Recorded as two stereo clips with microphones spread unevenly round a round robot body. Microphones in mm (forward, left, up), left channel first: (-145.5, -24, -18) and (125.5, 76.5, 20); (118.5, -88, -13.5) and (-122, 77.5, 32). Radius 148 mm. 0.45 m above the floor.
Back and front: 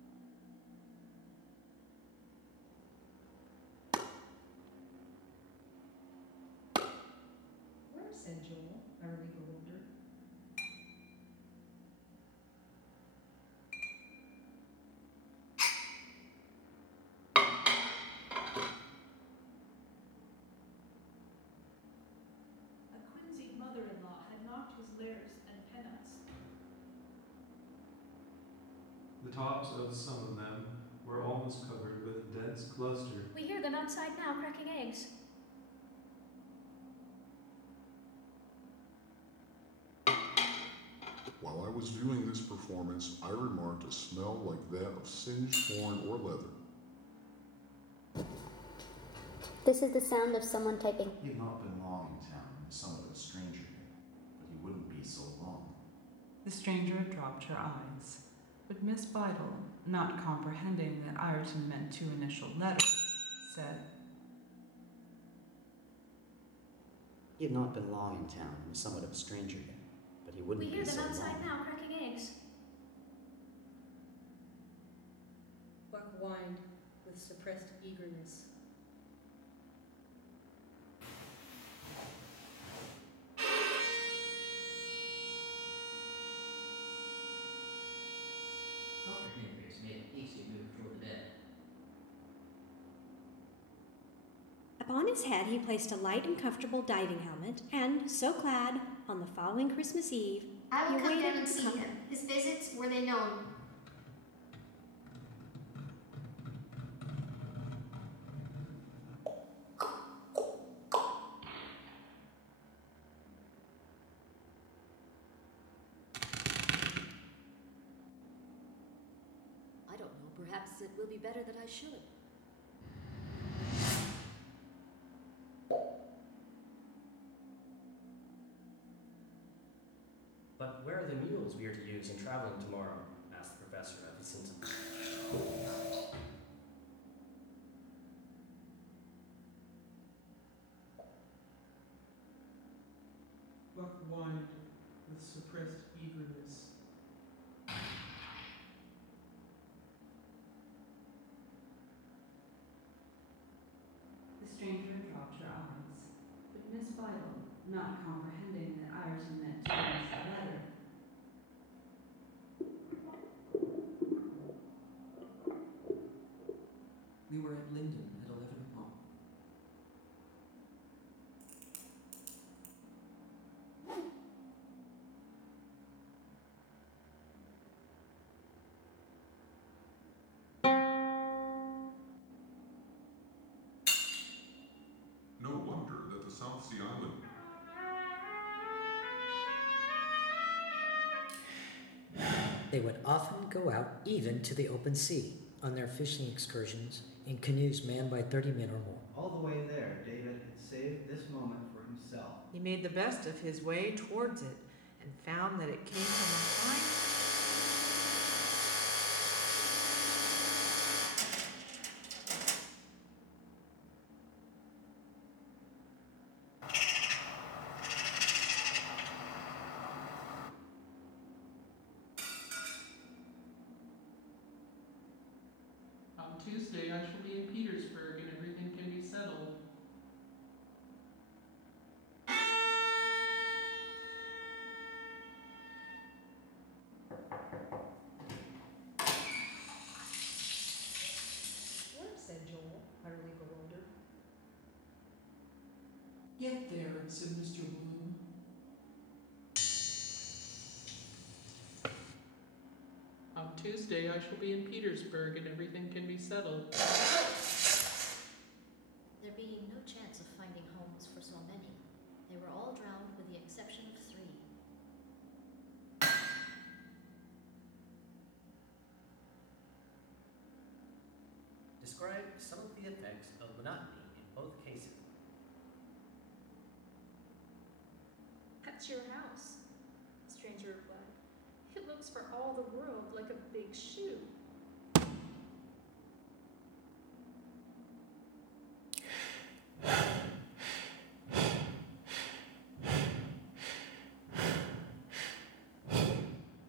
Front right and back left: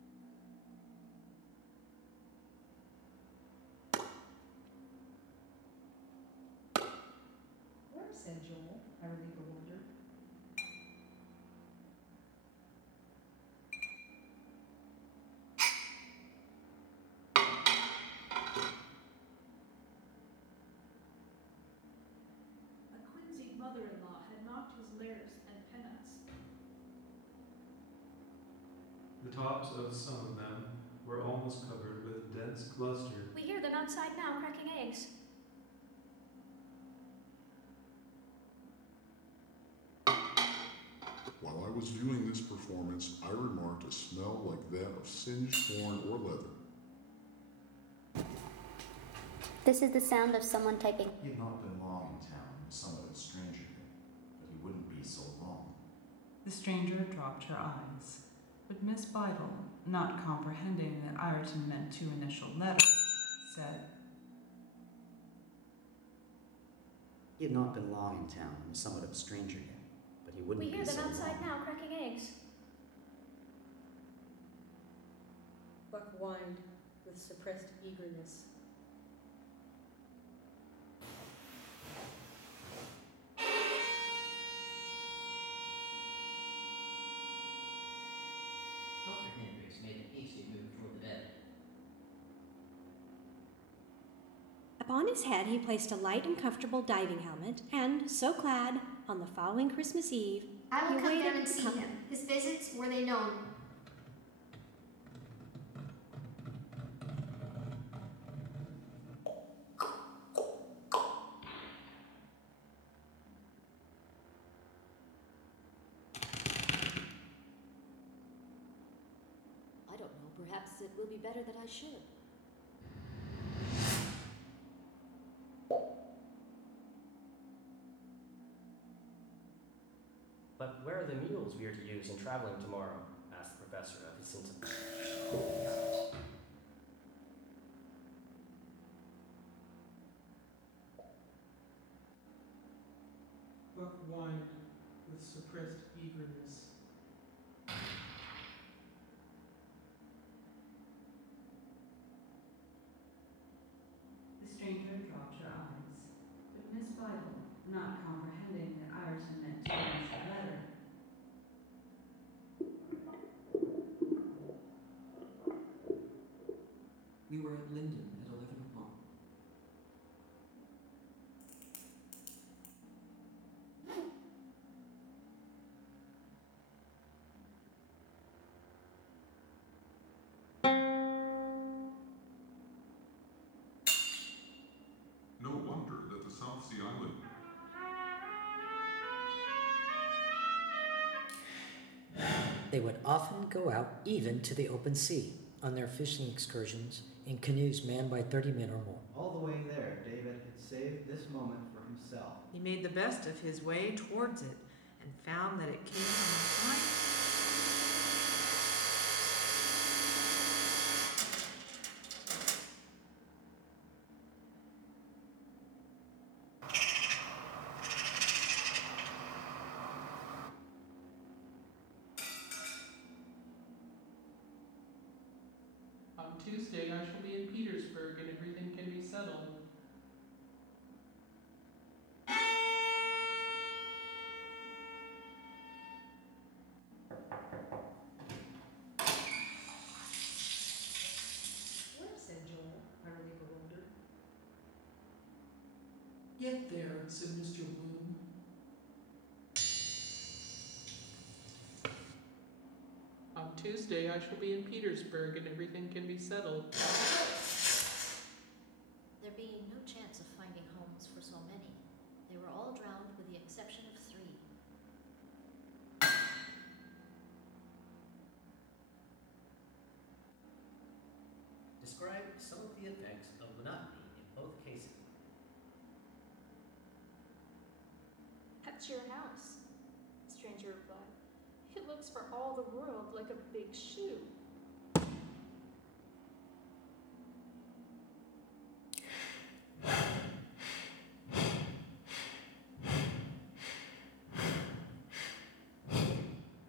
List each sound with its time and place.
3.9 s chopping: 100° left, 0.9 m
7.9 s a woman speaking: 105° right, 7 m
10.6 s a clink: 95° right, 1.1 m
15.6 s a gasp: 175° left, 1.2 m
17.4 s dishes clattering: 110° left, 1.1 m
22.9 s a woman speaking: 135° right, 5 m
26.3 s a drawer: 35° right, 4 m
29.2 s a man speaking: 80° right, 4.5 m
33.3 s a woman speaking: 150° left, 1.9 m
40.1 s dishes clattering: 130° right, 0.5 m
41.4 s a man speaking: 60° right, 1.3 m
45.5 s breaking glass: 130° right, 3.5 m
48.1 s typing on a keyboard: 130° left, 0.6 m
51.2 s a man speaking: 60° right, 4 m
56.5 s a woman speaking: 20° right, 1.6 m
62.8 s a bell: 70° right, 0.6 m
67.4 s a man speaking: 90° left, 1.4 m
70.6 s a woman speaking: 115° right, 1.9 m
75.9 s a woman speaking: 110° right, 1.8 m
81.0 s footsteps: 115° right, 2.5 m; by 83.0 s 135° right, 4.5 m
83.4 s a violin: 70° left, 1.1 m
89.0 s a man speaking: 40° right, 4.5 m
94.8 s a woman speaking: 145° right, 0.8 m
100.7 s a woman speaking: 130° right, 3.5 m
103.4 s cutlery clinking: 125° right, 1.1 m
109.3 s ticking: 60° right, 1.9 m
111.4 s a gunshot: 5° right, 2.5 m
116.1 s a squeak: 15° right, 0.6 m
119.9 s a woman speaking: 25° right, 0.8 m
122.8 s a whoosh: 95° right, 2 m
125.7 s a pop: 115° right, 3.5 m
130.6 s a man speaking: 110° right, 1.9 m
134.6 s chewing: 120° right, 3 m
136.1 s a drawer: 160° right, 4 m
141.0 s a pop: 135° right, 6.5 m
143.8 s a woman speaking: 95° right, 5 m
147.7 s an explosion: straight behind, 3 m
154.4 s a woman speaking: 40° right, 4.5 m
159.7 s a gunshot: 25° left, 1.7 m
162.6 s boiling: 100° right, 1.3 m
167.3 s a man speaking: 150° right, 4.5 m
171.4 s a crack: 40° right, 2 m
173.8 s a whoosh: 145° left, 1.1 m
180.6 s a guitar: 95° right, 0.9 m
183.9 s breaking glass: 100° right, 3 m
185.4 s a man speaking: 10° right, 4 m
187.2 s a trumpet: 165° right, 4 m
191.3 s breathing: 45° right, 3 m
192.7 s a man speaking: 155° right, 0.9 m
199.1 s a man speaking: 140° right, 5.5 m
202.5 s a woman speaking: 40° right, 1.0 m
205.9 s a drill: 155° right, 4 m
211.2 s a cupboard door: 90° left, 0.8 m
216.6 s a bird: 175° right, 0.7 m
222.2 s dishes clattering: 35° right, 3.5 m
226.2 s a woman speaking: 165° left, 3 m
232.3 s a violin: 20° right, 2.5 m
237.1 s knocking: straight behind, 2.5 m
239.2 s a running tap: 160° left, 3 m
241.9 s a woman speaking: 75° right, 1.6 m
246.4 s a woman speaking: 85° right, 3 m
249.6 s a chime: 155° right, 0.9 m
251.8 s a drawer: 105° left, 1.0 m
253.3 s a woman speaking: 165° right, 1.6 m
256.7 s a zipper: 15° left, 1.9 m
259.2 s a woman speaking: 175° left, 1.8 m
266.0 s hammering: 50° right, 1.8 m
271.8 s a man speaking: 5° left, 2.5 m
278.6 s a woman speaking: 70° left, 1.6 m
284.9 s a thud: 40° left, 0.5 m
288.9 s breathing: straight ahead, 0.5 m